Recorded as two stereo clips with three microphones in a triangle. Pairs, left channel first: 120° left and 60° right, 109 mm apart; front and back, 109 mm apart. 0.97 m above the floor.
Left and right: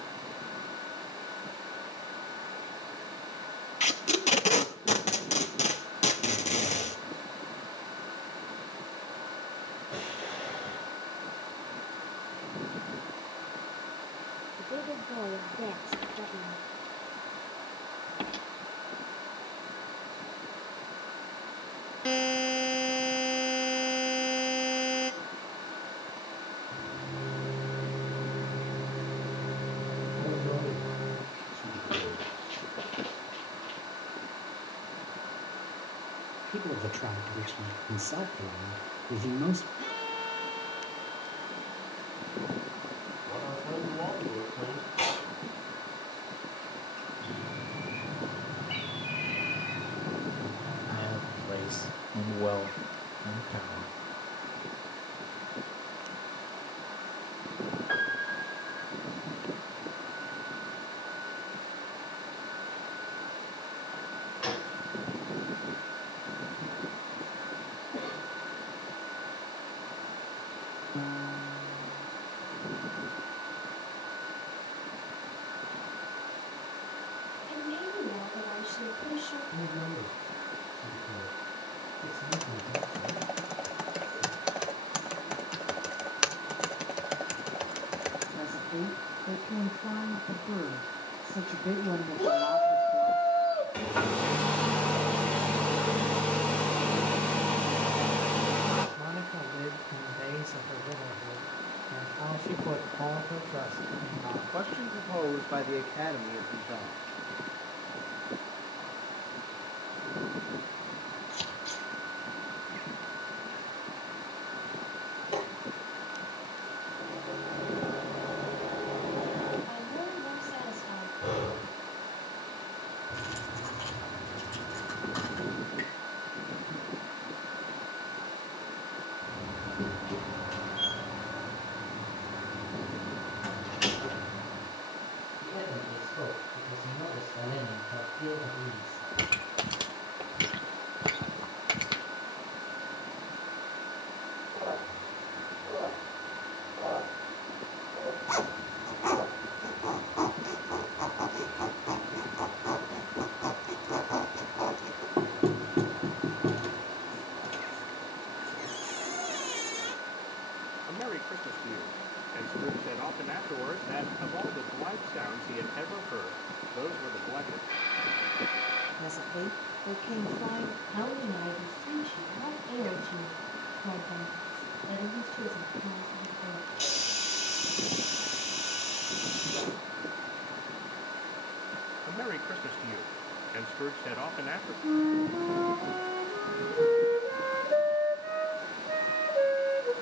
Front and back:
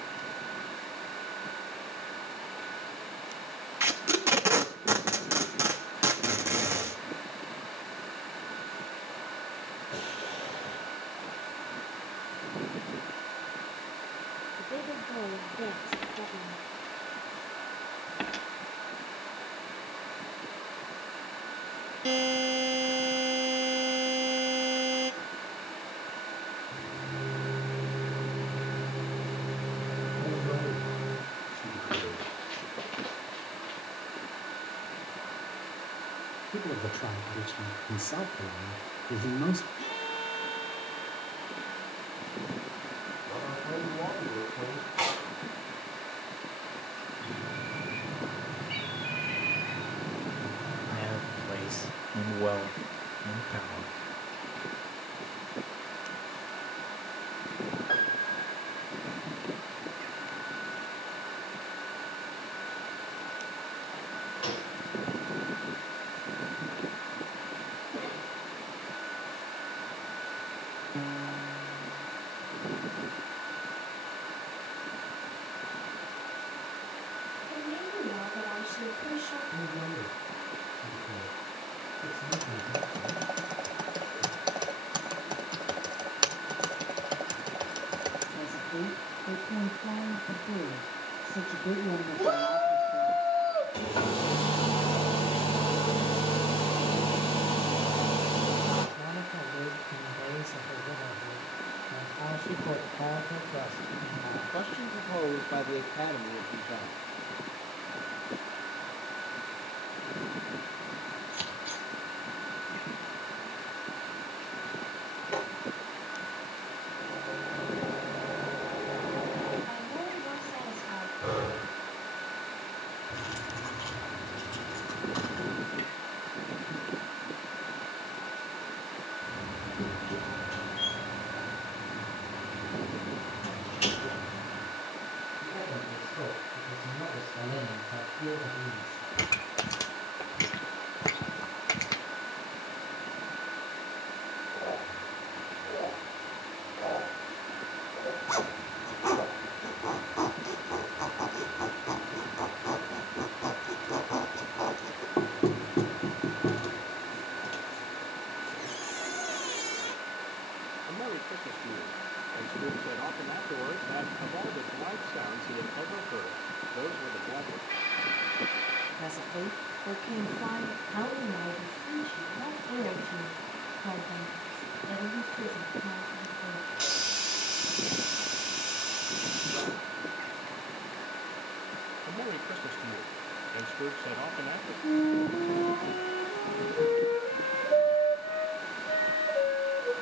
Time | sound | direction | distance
3.8 | tape being pulled | 110° left | 1.0 m
9.9 | an explosion | 40° left | 4 m
14.6 | a woman speaking | straight ahead | 1.2 m
15.9 | a dropped coin | 90° right | 1.2 m
22.1 | a buzzer | 160° right | 1.2 m
26.7 | a microwave | 100° left | 7.5 m
30.2 | a man speaking | 85° left | 9.5 m
31.9 | running footsteps | 80° left | 5 m
36.5 | a man speaking | 40° right | 1.7 m
39.8 | a violin | 15° right | 2.5 m
43.3 | a man speaking | 50° left | 6.5 m
45.0 | tearing paper | 95° left | 7.5 m
47.2 | a bird | 90° left | 8 m
50.9 | a man speaking | 80° left | 1.4 m
57.9 | a piano | 50° left | 3 m
64.4 | a gunshot | 40° left | 4 m
67.9 | a cough | 75° left | 3 m
71.0 | a piano | 120° left | 0.7 m
77.5 | a woman speaking | 100° left | 6 m
79.5 | a man speaking | 100° left | 7.5 m
82.3 | typing on a keyboard | 140° right | 0.8 m
88.3 | a woman speaking | 35° left | 1.7 m
92.2 | a shout | 85° left | 3.5 m
93.7 | a hair dryer | 40° left | 3 m
99.0 | a man speaking | 15° left | 4 m
104.5 | a man speaking | 5° left | 1.6 m
111.3 | scissors | 105° left | 2.5 m
115.3 | boiling | 75° left | 10 m
119.7 | a woman speaking | 80° left | 7 m
121.2 | breathing | 110° left | 3.5 m
123.1 | cutlery clinking | 55° left | 4.5 m
125.8 | tapping | 5° left | 4.5 m
129.2 | a door slam | 25° left | 4.5 m
135.4 | a man speaking | 65° left | 9 m
139.2 | a pop | 40° right | 0.9 m
144.5 | a squeak | 5° left | 3 m
148.3 | a zipper | 60° left | 1.3 m
155.2 | knocking | 30° right | 2 m
160.9 | a man speaking | 130° right | 1.4 m
167.7 | an alarm | 60° left | 3 m
169.0 | a woman speaking | 100° left | 1.9 m
170.9 | a woman speaking | 75° left | 6 m
176.7 | a hiss | 95° left | 4.5 m
182.1 | a man speaking | 170° right | 1.2 m
184.8 | a flute | 5° left | 4.5 m